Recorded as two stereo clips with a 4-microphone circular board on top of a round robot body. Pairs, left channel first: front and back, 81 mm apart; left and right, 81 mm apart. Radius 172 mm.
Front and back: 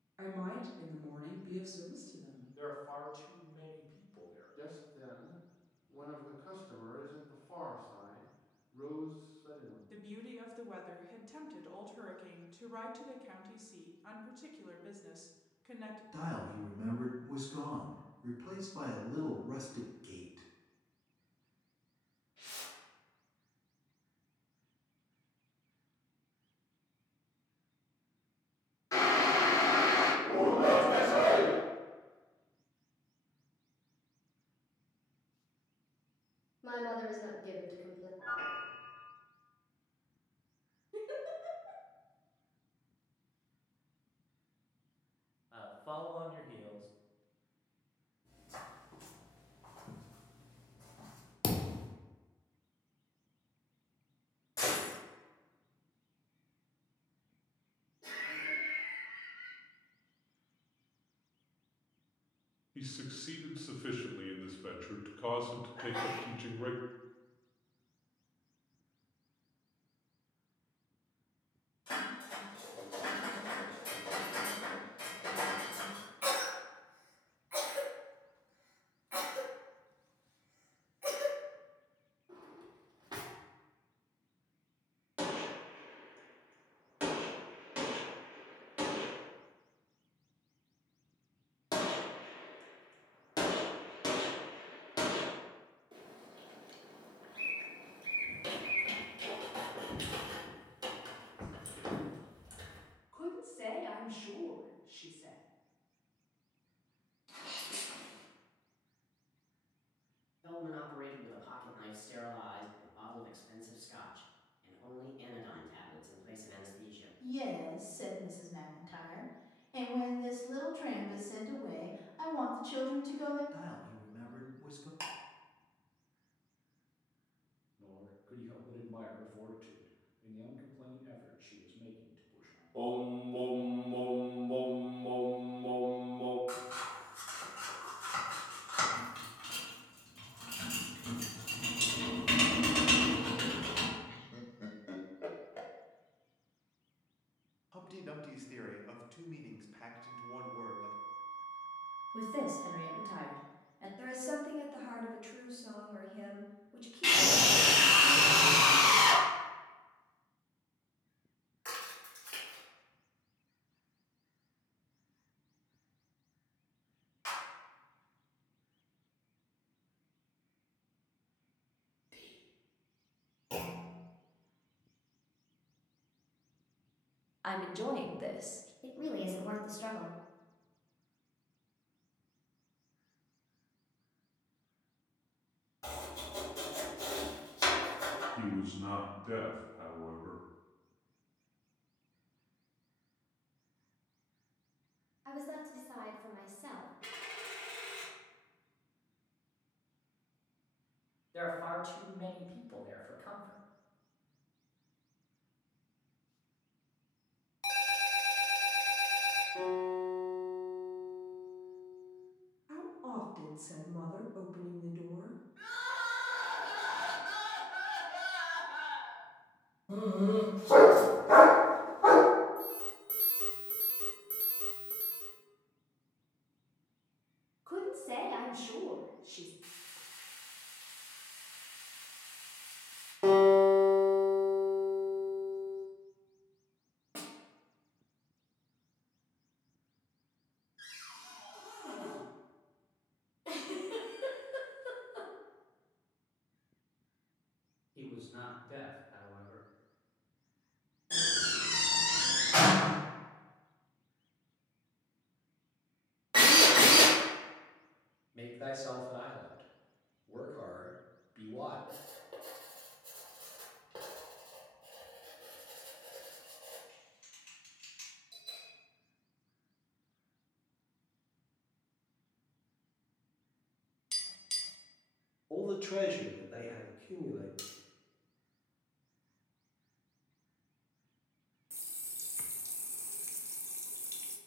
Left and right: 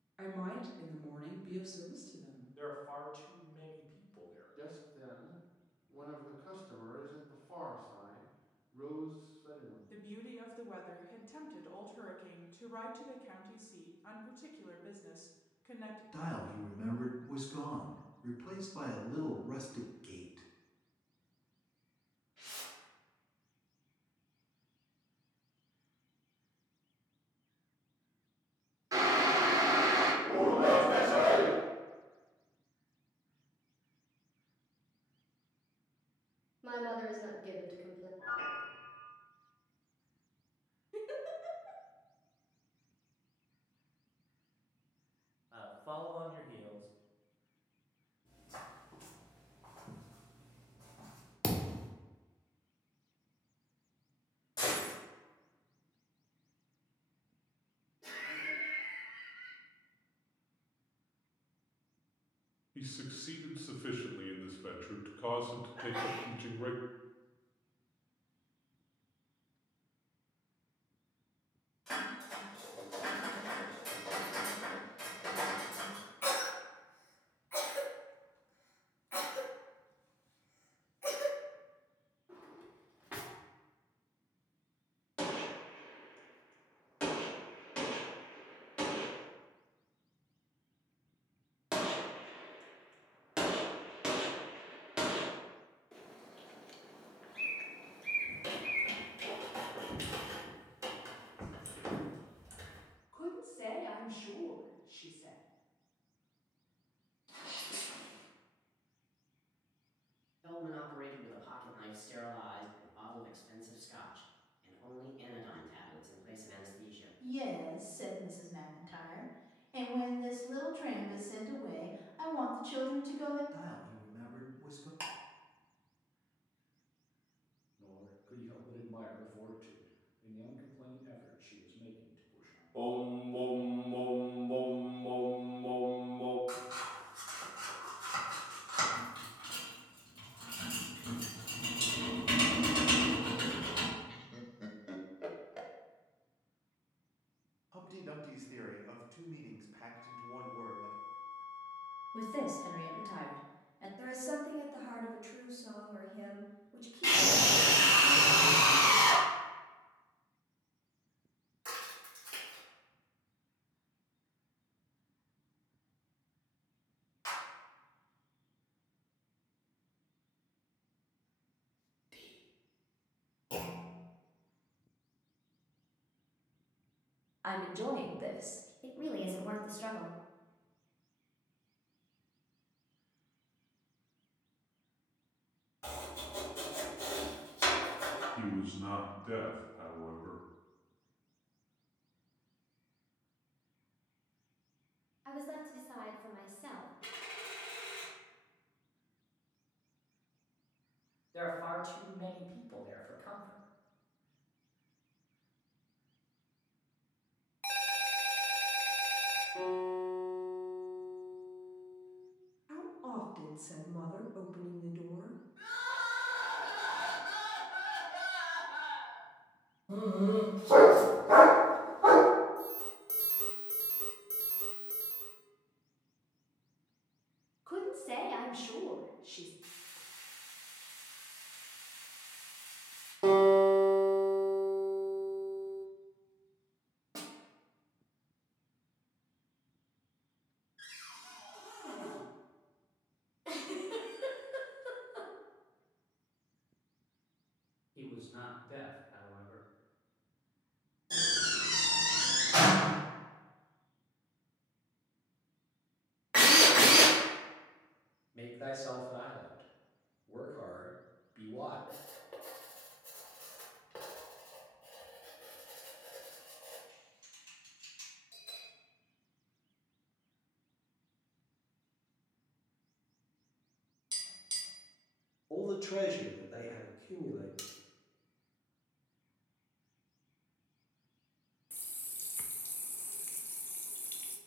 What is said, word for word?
I might, in the morning, be of service to them. There are far too many people there. Just then, one of the customers at the far side rose suddenly. The beauty of the weather had tempted old Hurricane to ride to the county seat on particular business connected. The dial, he remembered, was gone, replaced by a little rustic gate. My mother is not given to complain. uh, follow on your heels. He succeeded sufficiently in this venture to cause him to take up teaching regularly. I'm sure, she said. Feldman operated with a pocket knife sterilized, a bottle of expensive scotch, and only anodyne tablets in place of anesthesia. Yes, said Missus McIntyre. And when this little tramp is sent away, I want the children to go there. The dial, he remembered, was going. Nor could he help but admire the fortitude and the uncomplaining effort she was making to push on. Boom, boom, boom, boom, boom, boom, boom. Humpty Dumpty's theory of two meanings packed into one word. With this, Henriette retired. And there is something at the heart of a true song or hymn which keeps. I'm enjoying this. It really isn't worth the struggle. He was not deaf, however. I was left to decide for myself. There are far too many people there for comfort. How often, said Mother, opening the door. Couldn't say, I'm sure. She's. He was not deaf, however. Make thyself an island. Work hard. Be wise. All the treasure that they had accumulated.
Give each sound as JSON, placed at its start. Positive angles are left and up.
{"t": 0.2, "sound": "a woman speaking", "azimuth_deg": -170, "distance_m": 1.3}
{"t": 2.6, "sound": "a man speaking", "azimuth_deg": 15, "distance_m": 1.3}
{"t": 4.6, "sound": "a man speaking", "azimuth_deg": -15, "distance_m": 1.9}
{"t": 9.9, "sound": "a woman speaking", "azimuth_deg": 90, "distance_m": 0.8}
{"t": 16.1, "sound": "a man speaking", "azimuth_deg": 165, "distance_m": 1.5}
{"t": 22.4, "sound": "a whoosh", "azimuth_deg": 0, "distance_m": 2.0}
{"t": 28.9, "sound": "boiling", "azimuth_deg": -45, "distance_m": 0.7}
{"t": 30.2, "sound": "a shout", "azimuth_deg": -35, "distance_m": 1.8}
{"t": 36.6, "sound": "a woman speaking", "azimuth_deg": -20, "distance_m": 1.0}
{"t": 38.2, "sound": "a piano", "azimuth_deg": 75, "distance_m": 1.1}
{"t": 40.9, "sound": "a giggle", "azimuth_deg": 180, "distance_m": 1.0}
{"t": 45.5, "sound": "a man speaking", "azimuth_deg": -60, "distance_m": 0.8}
{"t": 48.2, "sound": "footsteps", "azimuth_deg": 65, "distance_m": 0.7}
{"t": 51.4, "sound": "a thud", "azimuth_deg": 15, "distance_m": 0.5}
{"t": 54.6, "sound": "a gunshot", "azimuth_deg": 50, "distance_m": 0.9}
{"t": 58.0, "sound": "laughter", "azimuth_deg": -5, "distance_m": 1.3}
{"t": 62.8, "sound": "a man speaking", "azimuth_deg": 60, "distance_m": 0.8}
{"t": 65.8, "sound": "a sneeze", "azimuth_deg": -15, "distance_m": 2.0}
{"t": 71.9, "sound": "dishes clattering", "azimuth_deg": 0, "distance_m": 1.6}
{"t": 76.2, "sound": "a cough", "azimuth_deg": 130, "distance_m": 1.1}
{"t": 82.3, "sound": "a drawer", "azimuth_deg": -160, "distance_m": 0.9}
{"t": 85.2, "sound": "a gunshot", "azimuth_deg": 140, "distance_m": 1.4}
{"t": 91.7, "sound": "a gunshot", "azimuth_deg": -10, "distance_m": 1.0}
{"t": 95.9, "sound": "a bird", "azimuth_deg": 170, "distance_m": 0.7}
{"t": 98.2, "sound": "a squeak", "azimuth_deg": -145, "distance_m": 0.9}
{"t": 103.1, "sound": "a woman speaking", "azimuth_deg": 60, "distance_m": 1.9}
{"t": 107.3, "sound": "a sneeze", "azimuth_deg": 80, "distance_m": 1.5}
{"t": 110.4, "sound": "a man speaking", "azimuth_deg": -15, "distance_m": 2.0}
{"t": 117.2, "sound": "a woman speaking", "azimuth_deg": -35, "distance_m": 1.6}
{"t": 123.5, "sound": "a man speaking", "azimuth_deg": -70, "distance_m": 1.1}
{"t": 125.0, "sound": "ticking", "azimuth_deg": -140, "distance_m": 1.2}
{"t": 127.8, "sound": "a man speaking", "azimuth_deg": 60, "distance_m": 1.1}
{"t": 132.7, "sound": "singing", "azimuth_deg": -150, "distance_m": 1.1}
{"t": 136.5, "sound": "scissors", "azimuth_deg": -65, "distance_m": 1.5}
{"t": 138.9, "sound": "a rattle", "azimuth_deg": -85, "distance_m": 1.7}
{"t": 144.1, "sound": "laughter", "azimuth_deg": -15, "distance_m": 0.9}
{"t": 147.7, "sound": "a man speaking", "azimuth_deg": -90, "distance_m": 0.9}
{"t": 149.9, "sound": "a flute", "azimuth_deg": -65, "distance_m": 1.7}
{"t": 152.1, "sound": "a woman speaking", "azimuth_deg": 130, "distance_m": 1.2}
{"t": 154.0, "sound": "a woman speaking", "azimuth_deg": -105, "distance_m": 1.1}
{"t": 157.0, "sound": "a scream", "azimuth_deg": 90, "distance_m": 1.5}
{"t": 161.7, "sound": "a crack", "azimuth_deg": -75, "distance_m": 1.6}
{"t": 167.2, "sound": "a clap", "azimuth_deg": 45, "distance_m": 1.5}
{"t": 172.1, "sound": "whispering", "azimuth_deg": 5, "distance_m": 1.3}
{"t": 173.5, "sound": "a clunk", "azimuth_deg": 80, "distance_m": 0.9}
{"t": 177.4, "sound": "a woman speaking", "azimuth_deg": -85, "distance_m": 0.8}
{"t": 178.8, "sound": "a woman speaking", "azimuth_deg": 30, "distance_m": 1.0}
{"t": 185.8, "sound": "chopping", "azimuth_deg": 35, "distance_m": 1.4}
{"t": 188.3, "sound": "a man speaking", "azimuth_deg": -155, "distance_m": 1.5}
{"t": 195.2, "sound": "a woman speaking", "azimuth_deg": -155, "distance_m": 1.3}
{"t": 197.0, "sound": "a dropped coin", "azimuth_deg": 75, "distance_m": 1.0}
{"t": 201.3, "sound": "a man speaking", "azimuth_deg": 55, "distance_m": 1.9}
{"t": 207.6, "sound": "a ringtone", "azimuth_deg": 25, "distance_m": 0.7}
{"t": 209.6, "sound": "a guitar", "azimuth_deg": 35, "distance_m": 1.2}
{"t": 212.7, "sound": "a woman speaking", "azimuth_deg": -170, "distance_m": 1.0}
{"t": 215.6, "sound": "crying", "azimuth_deg": -80, "distance_m": 1.8}
{"t": 219.9, "sound": "a dog barking", "azimuth_deg": -50, "distance_m": 1.3}
{"t": 222.6, "sound": "an alarm", "azimuth_deg": -55, "distance_m": 0.6}
{"t": 227.7, "sound": "a woman speaking", "azimuth_deg": 170, "distance_m": 1.0}
{"t": 229.6, "sound": "frying", "azimuth_deg": -60, "distance_m": 1.6}
{"t": 233.2, "sound": "a guitar", "azimuth_deg": -120, "distance_m": 0.8}
{"t": 237.2, "sound": "a snare drum", "azimuth_deg": -120, "distance_m": 0.8}
{"t": 240.8, "sound": "a cupboard door", "azimuth_deg": 20, "distance_m": 1.5}
{"t": 243.4, "sound": "a giggle", "azimuth_deg": -5, "distance_m": 1.8}
{"t": 247.9, "sound": "a man speaking", "azimuth_deg": 45, "distance_m": 1.8}
{"t": 251.1, "sound": "a door slam", "azimuth_deg": -65, "distance_m": 1.5}
{"t": 256.3, "sound": "a drill", "azimuth_deg": -165, "distance_m": 1.1}
{"t": 258.3, "sound": "a man speaking", "azimuth_deg": 50, "distance_m": 1.5}
{"t": 261.9, "sound": "writing", "azimuth_deg": 160, "distance_m": 0.7}
{"t": 266.9, "sound": "typing on a keyboard", "azimuth_deg": -70, "distance_m": 1.9}
{"t": 268.3, "sound": "a bell", "azimuth_deg": 155, "distance_m": 0.8}
{"t": 274.1, "sound": "tapping", "azimuth_deg": -85, "distance_m": 1.0}
{"t": 275.5, "sound": "a man speaking", "azimuth_deg": 65, "distance_m": 1.0}
{"t": 277.6, "sound": "cutlery clinking", "azimuth_deg": 5, "distance_m": 0.8}
{"t": 281.7, "sound": "a running tap", "azimuth_deg": 140, "distance_m": 0.5}